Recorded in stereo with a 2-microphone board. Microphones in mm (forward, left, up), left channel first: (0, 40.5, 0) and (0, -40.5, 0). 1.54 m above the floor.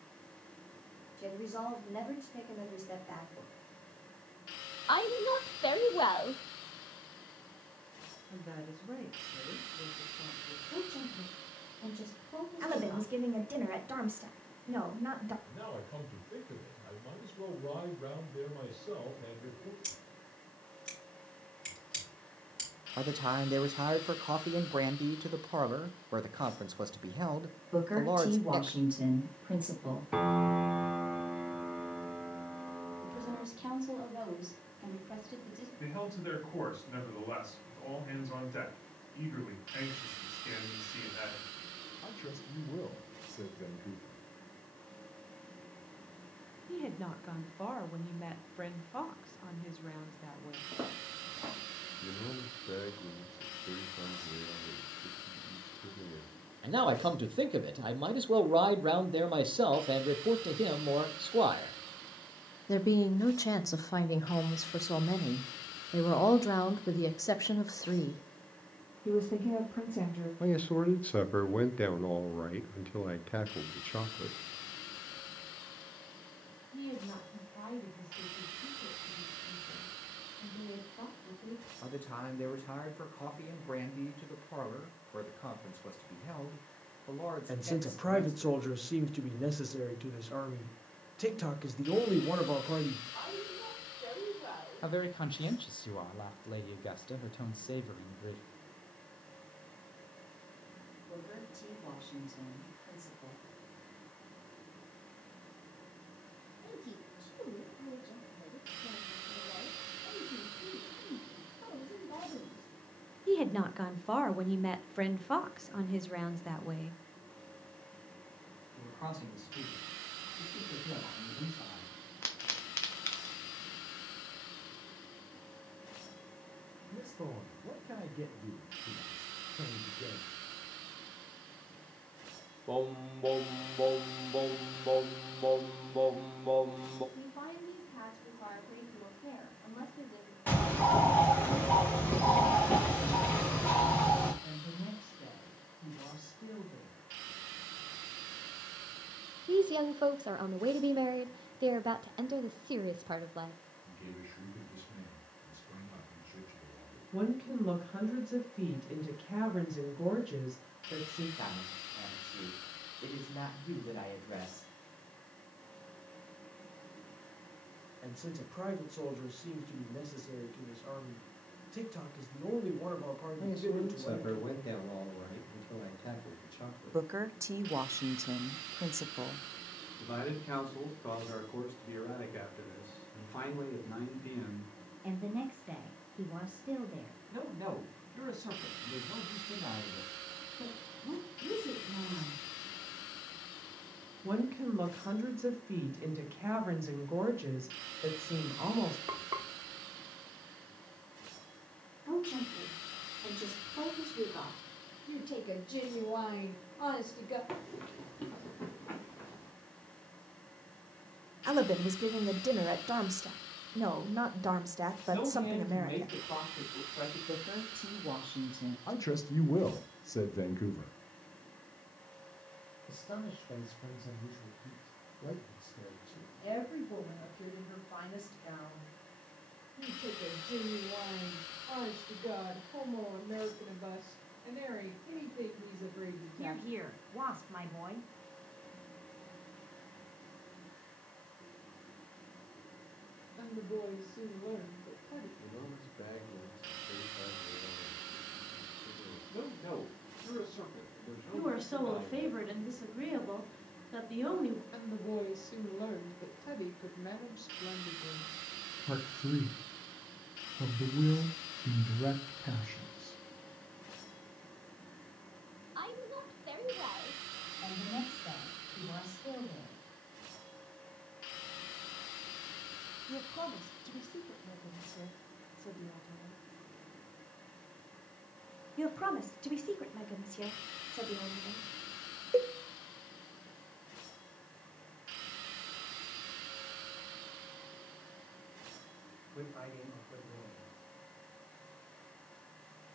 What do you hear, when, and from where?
1.2 s a woman speaking: 35° left (ahead or behind), 4 m
4.9 s a woman speaking: 70° left (ahead or behind), 0.5 m
8.3 s a woman speaking: centre (ahead or behind), 1.4 m
10.7 s a woman speaking: 30° left (ahead or behind), 1.8 m
12.6 s a woman speaking: 25° right (ahead or behind), 1.6 m
15.4 s a man speaking: 35° left (ahead or behind), 3.5 m
19.8 s scissors: 10° left (ahead or behind), 4.5 m
23.0 s a man speaking: 60° right (ahead or behind), 0.6 m
27.7 s a woman speaking: 15° right (ahead or behind), 2 m
30.1 s a piano: 5° right (ahead or behind), 0.6 m
33.0 s a woman speaking: 10° right (ahead or behind), 3.5 m
35.8 s a man speaking: 40° left (ahead or behind), 4.5 m
42.0 s a man speaking: 35° left (ahead or behind), 1.2 m
46.7 s a woman speaking: 10° left (ahead or behind), 0.9 m
50.7 s footsteps: 15° right (ahead or behind), 3 m
52.0 s a man speaking: 45° left (ahead or behind), 0.9 m
56.6 s a man speaking: 85° right, 0.7 m
62.7 s a woman speaking: 45° left (ahead or behind), 0.6 m
69.0 s a woman speaking: 25° left (ahead or behind), 0.8 m
70.4 s a man speaking: 15° left (ahead or behind), 0.6 m
76.7 s a woman speaking: 75° left (ahead or behind), 3 m
81.8 s a man speaking: 25° left (ahead or behind), 1.1 m
87.5 s a man speaking: centre (ahead or behind), 1.0 m
93.1 s a woman speaking: 55° left (ahead or behind), 5 m
94.8 s a man speaking: 80° left, 0.6 m
101.1 s a woman speaking: 35° left (ahead or behind), 3.5 m
106.6 s a woman speaking: 65° left (ahead or behind), 2.5 m
113.3 s a woman speaking: 5° left (ahead or behind), 0.7 m
118.8 s a man speaking: 50° left (ahead or behind), 5 m
122.2 s a pop: 30° left (ahead or behind), 1.1 m
126.9 s a man speaking: 25° right (ahead or behind), 1.0 m
132.7 s singing: 15° right (ahead or behind), 0.7 m
137.2 s a woman speaking: 70° left (ahead or behind), 3.5 m
140.5 s a bird: 20° left (ahead or behind), 2 m
144.4 s a woman speaking: 65° left (ahead or behind), 2 m
149.5 s a woman speaking: 65° right (ahead or behind), 0.5 m
153.8 s a man speaking: 25° right (ahead or behind), 3.5 m
157.1 s a woman speaking: 10° right (ahead or behind), 1.7 m
161.4 s a man speaking: 70° left (ahead or behind), 2.5 m
168.0 s a man speaking: centre (ahead or behind), 2.5 m
173.4 s a man speaking: 65° left (ahead or behind), 2.5 m
176.9 s a woman speaking: 35° right (ahead or behind), 0.5 m
180.0 s a man speaking: 30° left (ahead or behind), 2 m
185.0 s a woman speaking: 20° right (ahead or behind), 0.7 m
187.3 s a man speaking: 45° right (ahead or behind), 2.5 m
190.6 s a woman speaking: 10° right (ahead or behind), 3.5 m
194.2 s a woman speaking: 30° right (ahead or behind), 1.6 m
199.1 s frying: 50° right (ahead or behind), 1.1 m
202.1 s a woman speaking: 20° left (ahead or behind), 4.5 m
205.1 s a woman speaking: 65° left (ahead or behind), 1.6 m
207.5 s running footsteps: centre (ahead or behind), 2.5 m; by 209.5 s 35° left (ahead or behind), 4 m
211.4 s a woman speaking: 45° right (ahead or behind), 0.7 m
215.1 s a woman speaking: 60° left (ahead or behind), 3.5 m
217.3 s a woman speaking: 85° right, 0.8 m
218.9 s a man speaking: 45° left (ahead or behind), 0.5 m
222.9 s a man speaking: 75° left (ahead or behind), 1.1 m
226.4 s a woman speaking: 85° left, 3 m
229.8 s a woman speaking: 60° right (ahead or behind), 1.5 m
236.4 s a woman speaking: 25° right (ahead or behind), 1.5 m
243.4 s a woman speaking: 60° left (ahead or behind), 1.4 m
245.4 s a man speaking: 75° left (ahead or behind), 1.6 m
249.3 s a man speaking: 50° left (ahead or behind), 2.5 m
251.3 s a woman speaking: centre (ahead or behind), 3 m
254.7 s a woman speaking: 50° left (ahead or behind), 1.6 m
258.9 s a man speaking: 10° left (ahead or behind), 0.7 m
265.8 s a woman speaking: 80° right, 0.8 m
267.6 s a woman speaking: 40° left (ahead or behind), 4.5 m
273.1 s a woman speaking: 55° left (ahead or behind), 1.1 m
278.8 s a woman speaking: 10° left (ahead or behind), 1.3 m
282.3 s a cowbell: 35° right (ahead or behind), 0.6 m
289.3 s a man speaking: 15° left (ahead or behind), 3.5 m